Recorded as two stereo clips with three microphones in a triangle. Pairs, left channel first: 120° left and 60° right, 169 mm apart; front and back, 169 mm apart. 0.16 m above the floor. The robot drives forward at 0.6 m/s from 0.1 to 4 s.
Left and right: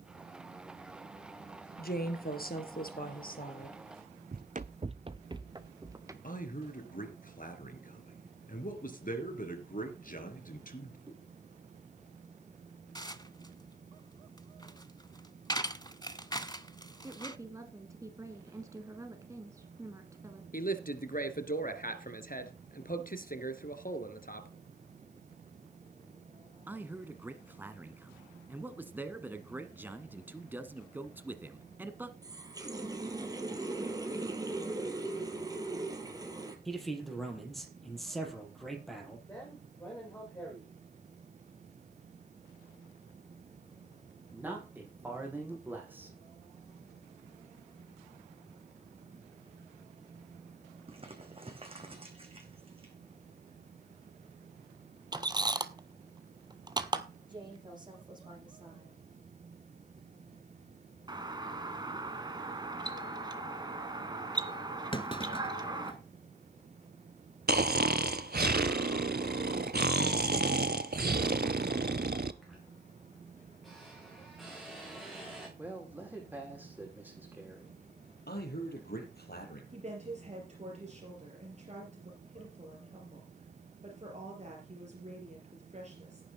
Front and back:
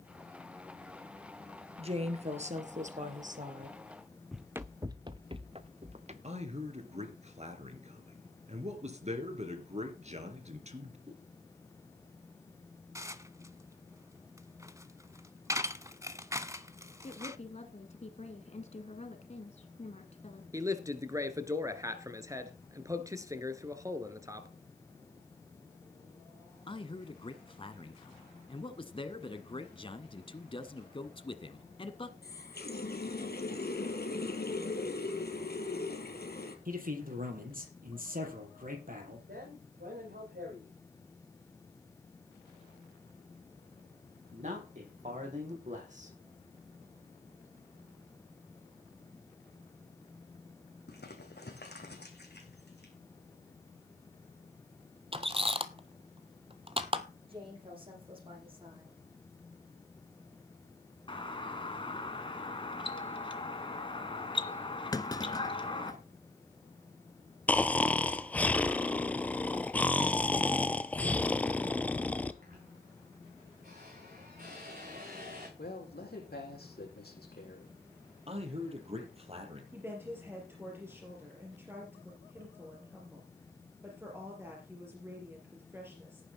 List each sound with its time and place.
1.8 s a woman speaking: 130° left, 2.5 m; by 3.8 s 145° left, 3.5 m
4.3 s running footsteps: 90° right, 0.6 m; by 6.1 s 130° right, 1.6 m
6.2 s a man speaking: 140° left, 3.5 m
11.1 s a whoosh: 125° right, 10 m
12.9 s dishes clattering: 135° left, 0.7 m
17.0 s a woman speaking: straight ahead, 1.4 m
20.5 s a man speaking: 110° left, 2.0 m
26.7 s a man speaking: 5° left, 1.2 m
32.2 s a running tap: 5° left, 2.5 m
36.6 s a man speaking: 150° right, 5 m
39.3 s a man speaking: 165° right, 9 m
44.3 s a man speaking: 140° right, 6.5 m
50.9 s crumpling: 5° right, 3.5 m
55.1 s a squeak: 125° right, 1.0 m
57.2 s a woman speaking: 125° right, 9.5 m
61.1 s a doorbell: 20° right, 1.9 m
64.9 s a clunk: 65° left, 0.8 m
67.5 s snoring: 80° right, 0.7 m
72.4 s a squeak: 150° right, 8 m
75.6 s a man speaking: 20° left, 6.5 m
78.3 s a man speaking: 130° left, 4 m
79.7 s a woman speaking: 105° right, 4 m